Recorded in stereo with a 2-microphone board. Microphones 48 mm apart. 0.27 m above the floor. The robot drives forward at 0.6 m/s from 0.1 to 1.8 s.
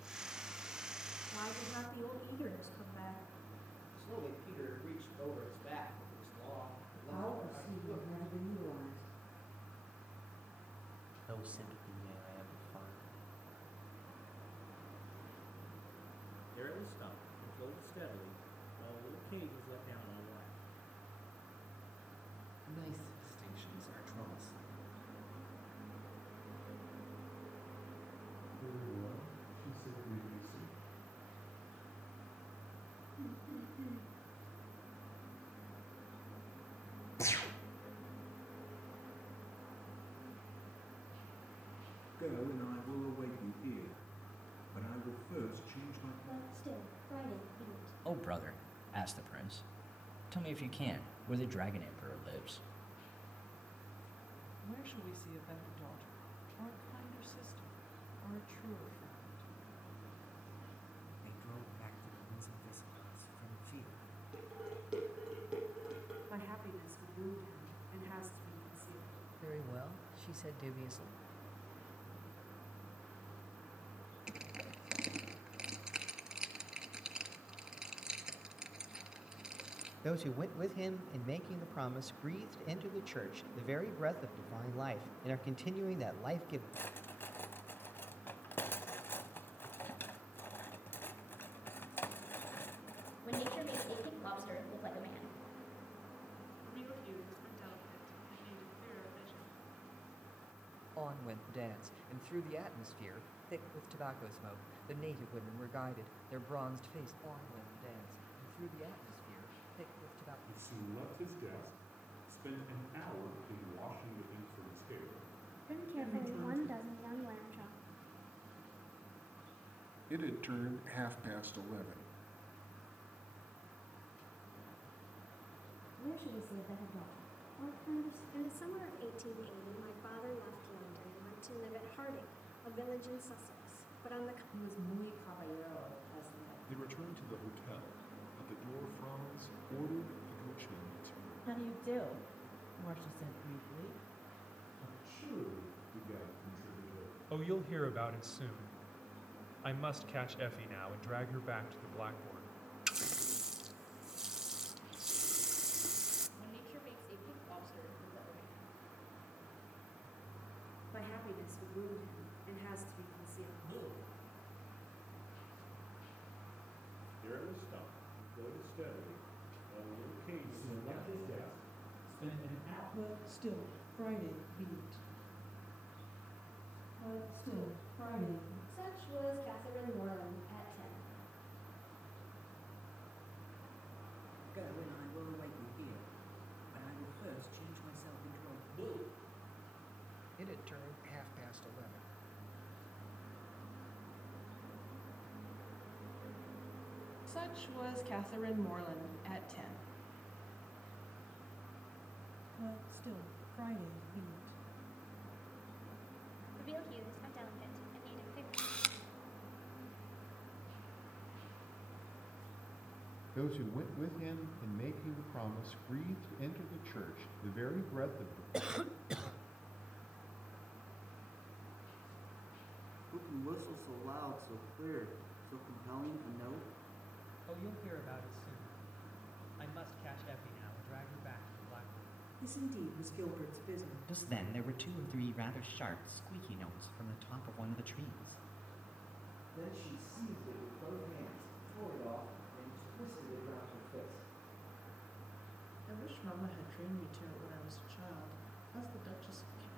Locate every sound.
1.3 s a woman speaking: 70° left (ahead or behind), 3 m; by 3.2 s 65° left (ahead or behind), 3 m
4.0 s a man speaking: 15° left (ahead or behind), 6.5 m
7.0 s a woman speaking: 45° left (ahead or behind), 6 m
11.3 s a man speaking: 30° right (ahead or behind), 1.5 m
16.6 s a man speaking: 55° left (ahead or behind), 2.5 m
22.7 s a man speaking: 20° right (ahead or behind), 5 m
28.6 s a man speaking: 35° left (ahead or behind), 5 m
33.2 s laughter: 40° right (ahead or behind), 5 m
37.2 s a gunshot: 80° left, 2 m
42.2 s a man speaking: 65° left (ahead or behind), 3 m
46.2 s a woman speaking: 15° left (ahead or behind), 7 m
48.0 s a man speaking: centre (ahead or behind), 1.2 m
54.6 s a woman speaking: 25° left (ahead or behind), 2.5 m
61.2 s a man speaking: 50° left (ahead or behind), 2 m
64.3 s dishes clattering: 20° right (ahead or behind), 7.5 m
66.3 s a woman speaking: 45° right (ahead or behind), 2 m
69.4 s a man speaking: 20° right (ahead or behind), 0.9 m
74.3 s crushing: 10° right (ahead or behind), 1.4 m
80.0 s a man speaking: 5° right (ahead or behind), 1.0 m
86.7 s a drawer: 50° left (ahead or behind), 0.7 m
93.2 s a woman speaking: 40° left (ahead or behind), 5 m
96.6 s a woman speaking: 20° left (ahead or behind), 3.5 m
101.0 s a woman speaking: 20° right (ahead or behind), 0.9 m
107.2 s a woman speaking: 10° right (ahead or behind), 1.3 m
110.5 s a man speaking: 55° right (ahead or behind), 4.5 m
115.7 s a woman speaking: 40° right (ahead or behind), 1.4 m
120.1 s a man speaking: 40° right (ahead or behind), 1.8 m
126.0 s a woman speaking: 55° left (ahead or behind), 2.5 m
128.3 s a woman speaking: 55° left (ahead or behind), 3 m
134.5 s a woman speaking: 55° left (ahead or behind), 3 m
136.7 s a man speaking: 40° left (ahead or behind), 1.8 m
141.5 s a woman speaking: 30° left (ahead or behind), 1.4 m
144.8 s a man speaking: centre (ahead or behind), 6 m
147.3 s a man speaking: 10° right (ahead or behind), 1.1 m
152.9 s a running tap: 10° right (ahead or behind), 0.7 m
156.4 s a woman speaking: 15° left (ahead or behind), 5 m
160.9 s a woman speaking: 45° left (ahead or behind), 5.5 m
163.6 s a man speaking: 60° right (ahead or behind), 4 m
167.2 s a man speaking: 35° right (ahead or behind), 4.5 m
170.4 s a man speaking: 20° right (ahead or behind), 5.5 m
172.9 s a woman speaking: 5° right (ahead or behind), 5 m
177.0 s a woman speaking: 55° left (ahead or behind), 9 m
178.7 s a woman speaking: 30° left (ahead or behind), 7.5 m
184.5 s a man speaking: 50° right (ahead or behind), 4.5 m
188.7 s a man speaking: 5° right (ahead or behind), 5.5 m
190.4 s a man speaking: 25° right (ahead or behind), 1.4 m
197.3 s a woman speaking: 15° left (ahead or behind), 2.5 m
202.6 s a woman speaking: 50° right (ahead or behind), 1.8 m
206.6 s a woman speaking: 20° left (ahead or behind), 1.8 m
208.5 s a camera shutter: 20° left (ahead or behind), 1.2 m
213.3 s a man speaking: 25° left (ahead or behind), 1.2 m
218.5 s a cough: 15° right (ahead or behind), 1.1 m
223.1 s a man speaking: 65° right (ahead or behind), 2.5 m
227.5 s a man speaking: 15° left (ahead or behind), 1.6 m
232.4 s a woman speaking: 50° right (ahead or behind), 5.5 m
234.1 s a man speaking: 30° left (ahead or behind), 1.8 m
239.5 s a man speaking: 30° right (ahead or behind), 8.5 m
245.9 s a woman speaking: centre (ahead or behind), 4 m